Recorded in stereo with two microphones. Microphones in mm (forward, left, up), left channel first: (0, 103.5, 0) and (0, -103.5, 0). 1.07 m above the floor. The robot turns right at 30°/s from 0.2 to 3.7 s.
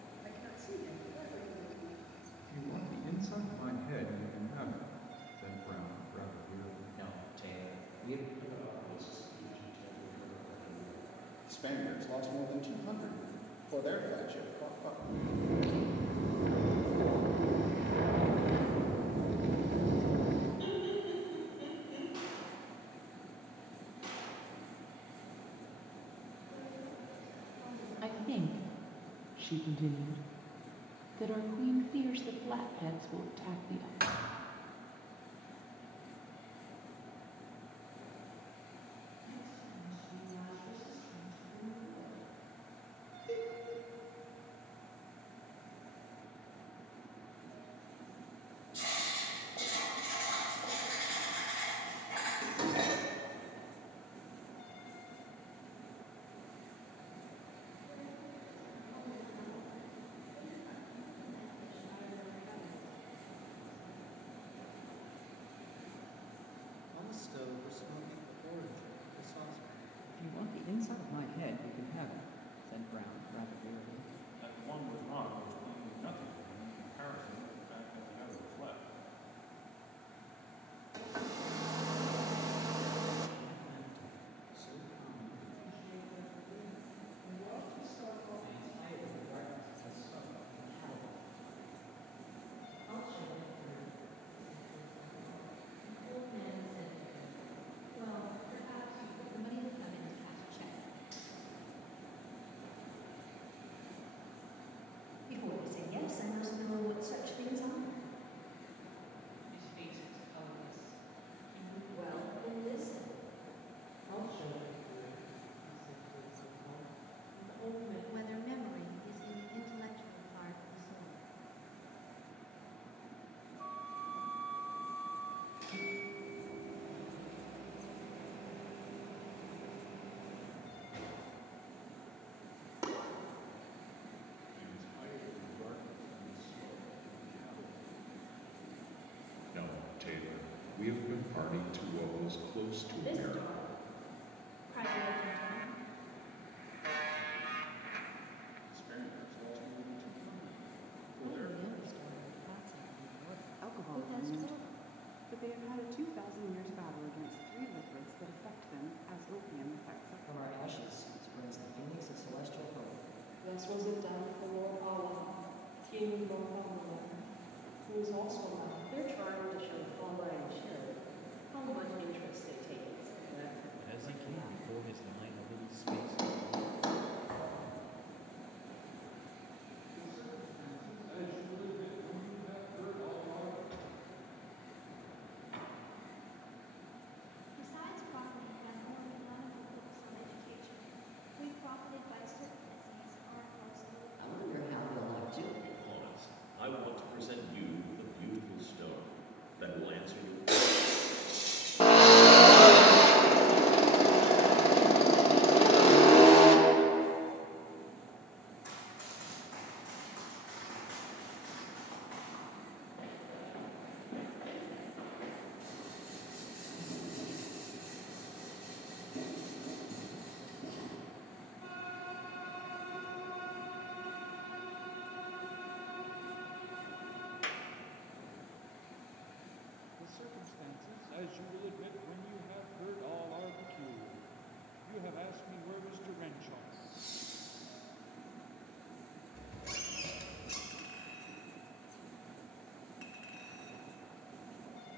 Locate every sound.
0.2 s a man speaking: 10° right, 2.5 m; by 2.0 s 45° left, 2.5 m
2.4 s a man speaking: 70° left, 1.2 m; by 6.9 s 110° left, 1.2 m
7.0 s a man speaking: 20° left (ahead or behind), 1.8 m
8.3 s a man speaking: 70° left (ahead or behind), 4 m
11.5 s a man speaking: 30° left (ahead or behind), 1.4 m
15.0 s snoring: 70° right (ahead or behind), 1.6 m
20.6 s laughter: 30° left (ahead or behind), 4 m
22.1 s a gunshot: 25° right (ahead or behind), 2 m
26.5 s a woman speaking: 75° left (ahead or behind), 3.5 m
28.0 s a woman speaking: 10° right (ahead or behind), 0.6 m
34.0 s a thud: 50° right (ahead or behind), 0.7 m
39.2 s a woman speaking: 65° left (ahead or behind), 4 m
43.3 s a cowbell: 35° left (ahead or behind), 4 m
48.7 s writing: 80° left, 3 m
52.4 s dishes clattering: 25° right (ahead or behind), 0.9 m
57.9 s a woman speaking: 75° left (ahead or behind), 3.5 m
61.9 s a woman speaking: 55° left (ahead or behind), 1.0 m
66.9 s a man speaking: 75° right (ahead or behind), 0.8 m
70.1 s a man speaking: 35° left (ahead or behind), 0.7 m
74.4 s a man speaking: 40° left (ahead or behind), 1.1 m
80.9 s a hair dryer: 20° right (ahead or behind), 0.6 m
83.4 s a man speaking: 60° left (ahead or behind), 1.3 m
85.6 s a woman speaking: 65° left (ahead or behind), 3.5 m
88.4 s a man speaking: 15° left (ahead or behind), 3 m
92.9 s a woman speaking: 10° left (ahead or behind), 4 m
99.3 s a woman speaking: 35° left (ahead or behind), 1.4 m
101.1 s keys jangling: 80° left, 4 m
105.3 s a woman speaking: 45° right (ahead or behind), 2 m
109.5 s a woman speaking: 55° left (ahead or behind), 2 m
111.9 s a woman speaking: 5° left (ahead or behind), 4 m
114.1 s a woman speaking: 60° left (ahead or behind), 1.4 m
118.1 s a woman speaking: 70° left (ahead or behind), 1.0 m
123.6 s a flute: 5° left (ahead or behind), 0.6 m
125.6 s a microwave: 60° left (ahead or behind), 3 m
130.6 s a drawer: 70° left (ahead or behind), 3.5 m
132.8 s chopping: 15° right (ahead or behind), 1.9 m
134.5 s a man speaking: 5° left (ahead or behind), 1.5 m
139.5 s a man speaking: 55° right (ahead or behind), 1.1 m
142.9 s a woman speaking: 65° left (ahead or behind), 2.0 m
144.8 s a buzzer: 60° right (ahead or behind), 0.6 m
148.7 s a man speaking: 70° right (ahead or behind), 1.5 m
151.2 s a woman speaking: 25° right (ahead or behind), 0.7 m
153.6 s a woman speaking: 10° right (ahead or behind), 0.5 m
160.3 s a man speaking: 35° left (ahead or behind), 1.3 m
163.4 s a woman speaking: 40° right (ahead or behind), 1.8 m
168.9 s a woman speaking: 10° right (ahead or behind), 2 m
173.8 s a man speaking: 40° right (ahead or behind), 0.8 m
175.9 s a thud: 25° left (ahead or behind), 1.1 m
177.3 s a thud: 60° left (ahead or behind), 2.5 m
180.0 s a man speaking: 10° right (ahead or behind), 2.5 m
183.7 s a drawer: 75° right (ahead or behind), 1.9 m
187.6 s a woman speaking: 35° left (ahead or behind), 1.6 m
194.2 s a woman speaking: 50° left (ahead or behind), 1.8 m
195.6 s a man speaking: 65° right (ahead or behind), 1.3 m
200.5 s breaking glass: 70° left (ahead or behind), 3 m
201.8 s a drill: 30° left (ahead or behind), 0.9 m
208.6 s running footsteps: 70° left (ahead or behind), 3 m; by 215.5 s 60° left (ahead or behind), 7 m
215.6 s scissors: 50° left (ahead or behind), 3 m
221.6 s a violin: 40° left (ahead or behind), 3.5 m
227.4 s a clap: 85° left, 0.6 m
230.0 s a man speaking: 40° right (ahead or behind), 0.6 m
236.7 s laughter: 50° left (ahead or behind), 1.7 m
239.3 s a squeak: 50° left (ahead or behind), 1.5 m
240.7 s a clink: 75° left (ahead or behind), 1.2 m